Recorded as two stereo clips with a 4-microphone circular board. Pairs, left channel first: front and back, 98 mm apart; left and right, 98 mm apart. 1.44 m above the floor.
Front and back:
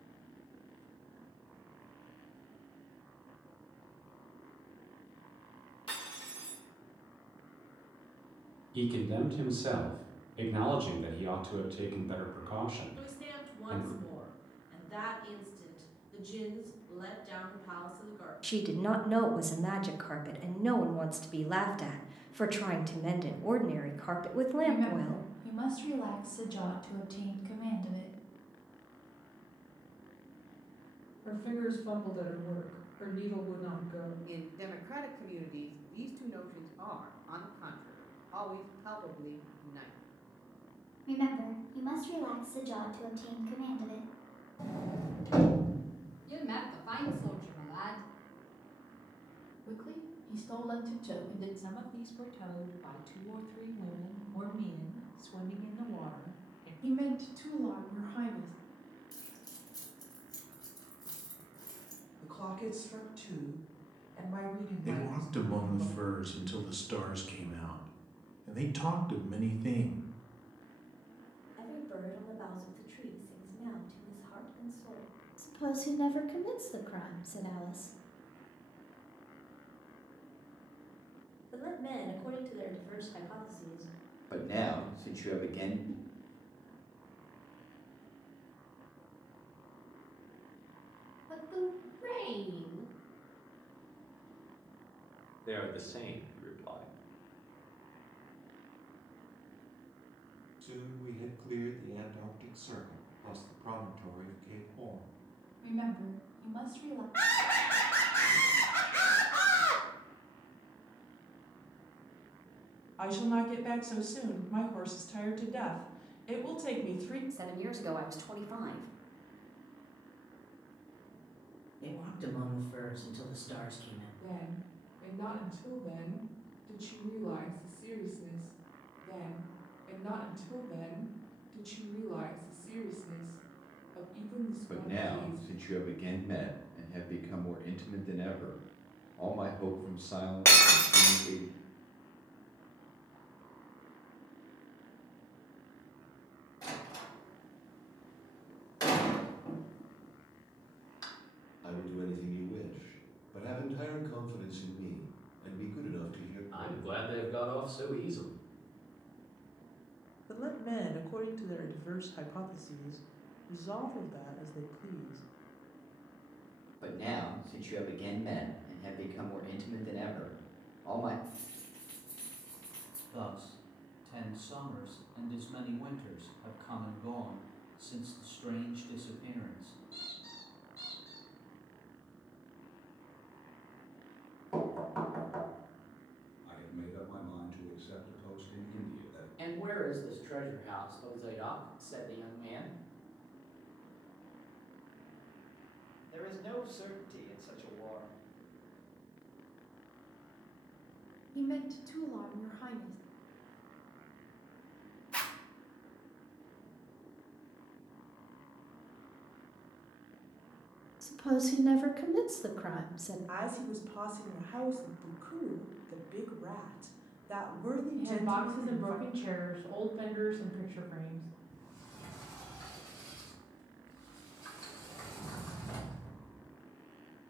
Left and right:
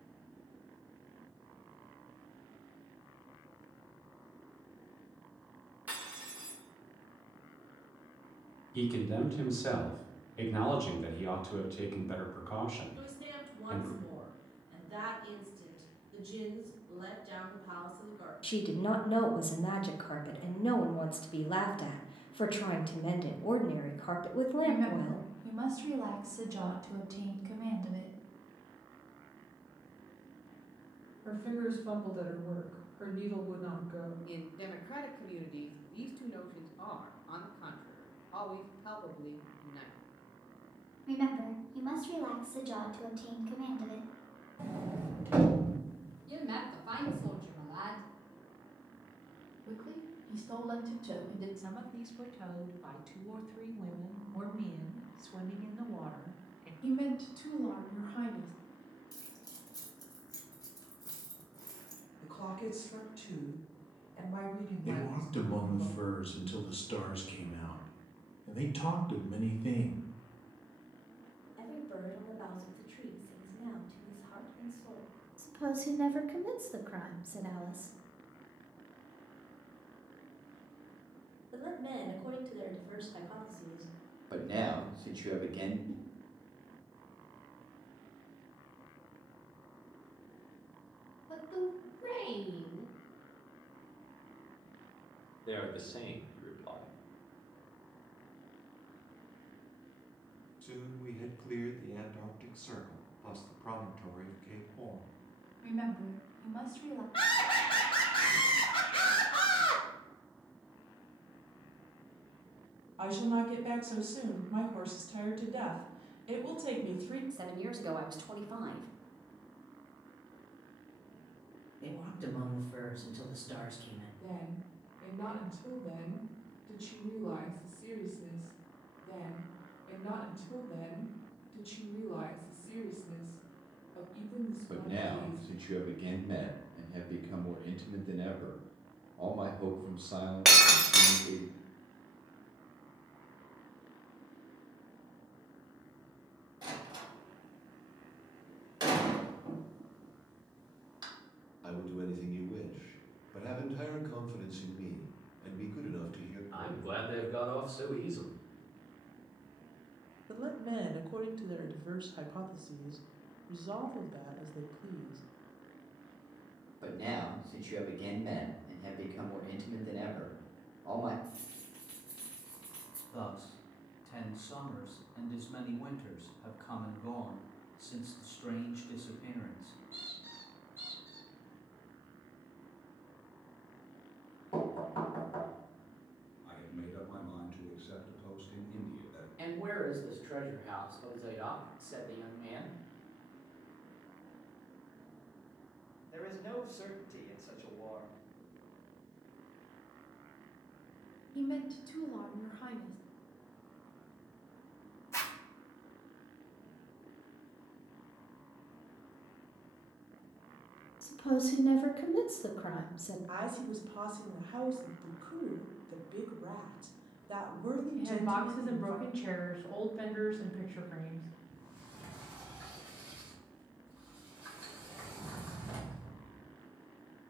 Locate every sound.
5.9 s cutlery clinking: 20° right, 1.6 m
8.7 s a man speaking: 150° left, 1.1 m
12.9 s a woman speaking: 75° right, 1.6 m
18.4 s a woman speaking: 90° left, 0.5 m
24.6 s a woman speaking: 35° right, 0.7 m
31.2 s a woman speaking: 25° right, 1.4 m
34.2 s a man speaking: 120° left, 0.6 m
41.1 s a woman speaking: 10° right, 1.9 m
44.6 s a sliding door: 30° right, 0.6 m
46.3 s a woman speaking: 50° right, 1.2 m
49.7 s a woman speaking: 40° right, 1.0 m
51.6 s a woman speaking: 5° right, 0.8 m
56.8 s a woman speaking: 120° left, 1.0 m
59.1 s keys jangling: 45° left, 0.7 m
62.2 s a woman speaking: 95° left, 1.1 m
64.8 s a man speaking: 90° left, 0.6 m
71.6 s a woman speaking: 60° left, 1.7 m
75.4 s a woman speaking: 20° right, 0.6 m
81.5 s a woman speaking: 60° right, 1.2 m
84.3 s a man speaking: 55° right, 0.7 m
85.9 s a whoosh: 60° left, 1.0 m
91.3 s a woman speaking: 70° left, 1.3 m
95.5 s a man speaking: 65° left, 0.7 m
100.6 s a man speaking: 165° left, 0.9 m
105.6 s a woman speaking: 150° left, 1.1 m
107.1 s laughter: 65° left, 0.9 m
113.0 s a woman speaking: 80° right, 1.1 m
117.3 s a woman speaking: 130° right, 0.6 m
121.8 s a man speaking: 25° left, 1.2 m
124.2 s a woman speaking: 10° left, 1.3 m
129.0 s a woman speaking: 85° left, 0.8 m
134.7 s a man speaking: 75° right, 0.5 m
140.4 s breaking glass: 5° right, 0.9 m
146.6 s a door slam: 50° right, 1.3 m
151.6 s a man speaking: 5° left, 0.8 m
156.5 s a man speaking: 35° left, 1.8 m
160.3 s a woman speaking: 60° right, 0.6 m
166.8 s a man speaking: 45° right, 1.0 m
171.2 s keys jangling: 60° left, 2.0 m
173.1 s a man speaking: 150° left, 1.1 m
179.9 s a squeak: 35° right, 1.2 m
184.5 s knocking: 90° left, 1.1 m
186.4 s a man speaking: 15° left, 1.2 m
189.4 s a man speaking: 20° right, 1.7 m
196.1 s a man speaking: 30° left, 1.2 m
201.3 s a woman speaking: 55° left, 0.6 m
205.1 s a zipper: 65° left, 0.6 m
211.0 s a woman speaking: 90° left, 0.6 m
213.3 s a woman speaking: 115° right, 0.6 m
218.0 s a woman speaking: 170° left, 0.8 m
221.5 s a sliding door: 20° right, 1.5 m